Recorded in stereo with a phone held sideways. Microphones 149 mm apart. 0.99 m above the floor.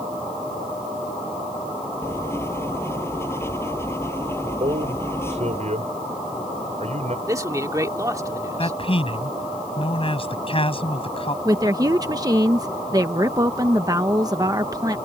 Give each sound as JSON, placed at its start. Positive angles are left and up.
{"t": 2.0, "sound": "writing", "side_deg": 15}
{"t": 4.6, "sound": "a man speaking", "side_deg": -50}
{"t": 7.3, "sound": "a man speaking", "side_deg": -20}
{"t": 8.6, "sound": "a man speaking", "side_deg": 40}
{"t": 11.4, "sound": "a woman speaking", "side_deg": -25}